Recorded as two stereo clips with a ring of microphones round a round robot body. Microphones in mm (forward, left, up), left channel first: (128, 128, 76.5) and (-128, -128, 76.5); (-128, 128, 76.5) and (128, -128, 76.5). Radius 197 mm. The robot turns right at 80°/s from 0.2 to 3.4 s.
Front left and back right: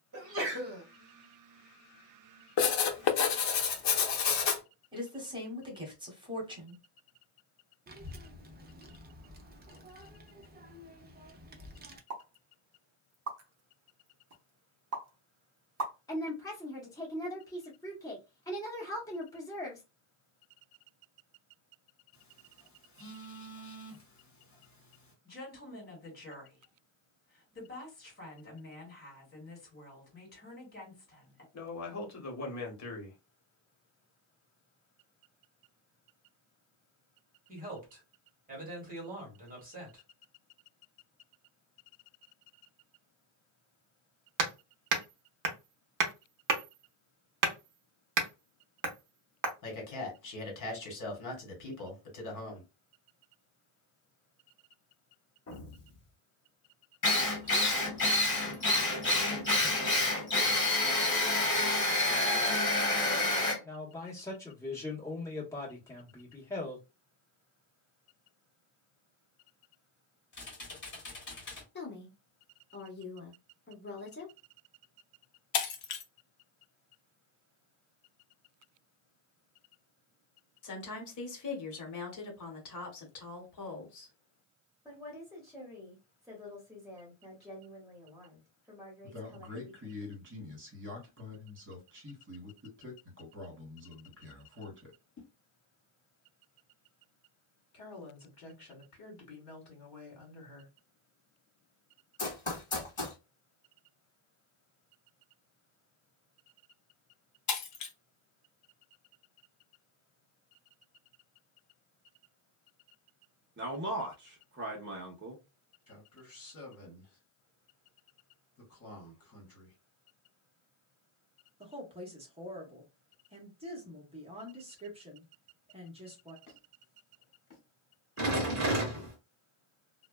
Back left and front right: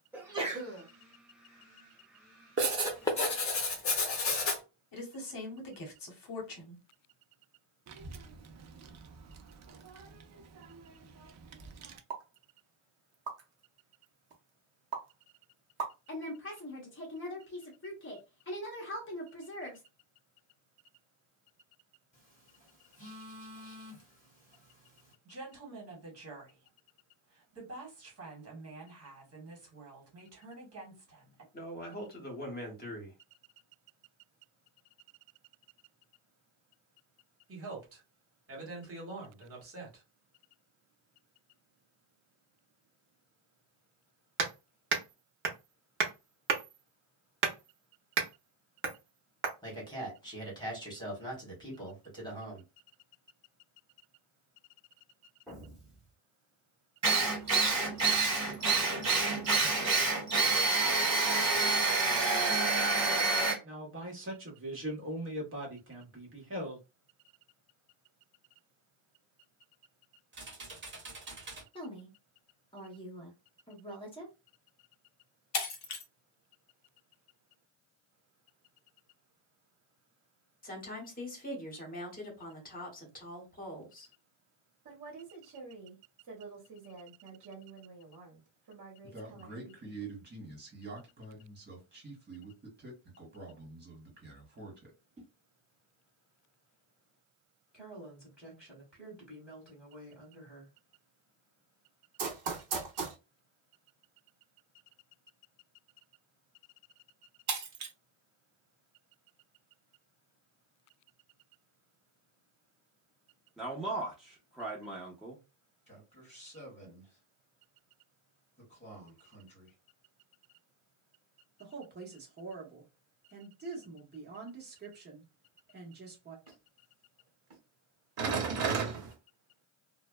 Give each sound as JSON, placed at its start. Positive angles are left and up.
{"t": 0.1, "sound": "a sneeze", "azimuth_deg": -130, "distance_m": 1.1}
{"t": 2.6, "sound": "writing", "azimuth_deg": 15, "distance_m": 0.7}
{"t": 4.9, "sound": "a woman speaking", "azimuth_deg": 150, "distance_m": 1.1}
{"t": 7.9, "sound": "a child speaking", "azimuth_deg": -75, "distance_m": 0.6}
{"t": 12.1, "sound": "a pop", "azimuth_deg": -90, "distance_m": 0.7}
{"t": 16.1, "sound": "a woman speaking", "azimuth_deg": 120, "distance_m": 0.8}
{"t": 22.1, "sound": "a phone buzzing", "azimuth_deg": 75, "distance_m": 1.7}
{"t": 25.2, "sound": "a woman speaking", "azimuth_deg": -10, "distance_m": 1.6}
{"t": 31.5, "sound": "a man speaking", "azimuth_deg": 75, "distance_m": 1.1}
{"t": 37.5, "sound": "a man speaking", "azimuth_deg": -80, "distance_m": 1.4}
{"t": 44.4, "sound": "hammering", "azimuth_deg": -100, "distance_m": 0.7}
{"t": 49.6, "sound": "a man speaking", "azimuth_deg": 60, "distance_m": 1.5}
{"t": 55.5, "sound": "an explosion", "azimuth_deg": 45, "distance_m": 1.3}
{"t": 57.0, "sound": "a drill", "azimuth_deg": -20, "distance_m": 1.7}
{"t": 63.6, "sound": "a man speaking", "azimuth_deg": -30, "distance_m": 1.2}
{"t": 70.3, "sound": "typing on a keyboard", "azimuth_deg": 0, "distance_m": 1.3}
{"t": 71.8, "sound": "a woman speaking", "azimuth_deg": 75, "distance_m": 1.2}
{"t": 75.5, "sound": "breaking glass", "azimuth_deg": 85, "distance_m": 0.6}
{"t": 80.6, "sound": "a woman speaking", "azimuth_deg": 70, "distance_m": 1.1}
{"t": 84.8, "sound": "a woman speaking", "azimuth_deg": -45, "distance_m": 1.2}
{"t": 89.0, "sound": "a man speaking", "azimuth_deg": -95, "distance_m": 1.7}
{"t": 95.2, "sound": "a whoosh", "azimuth_deg": 15, "distance_m": 1.6}
{"t": 97.7, "sound": "a woman speaking", "azimuth_deg": 45, "distance_m": 1.2}
{"t": 102.2, "sound": "running footsteps", "azimuth_deg": -25, "distance_m": 1.3}
{"t": 107.5, "sound": "breaking glass", "azimuth_deg": 0, "distance_m": 0.7}
{"t": 113.6, "sound": "a man speaking", "azimuth_deg": -135, "distance_m": 0.7}
{"t": 115.9, "sound": "a man speaking", "azimuth_deg": 70, "distance_m": 1.7}
{"t": 121.6, "sound": "a woman speaking", "azimuth_deg": -75, "distance_m": 1.1}
{"t": 126.5, "sound": "a squeak", "azimuth_deg": -5, "distance_m": 1.2}
{"t": 128.2, "sound": "a rattle", "azimuth_deg": -75, "distance_m": 0.9}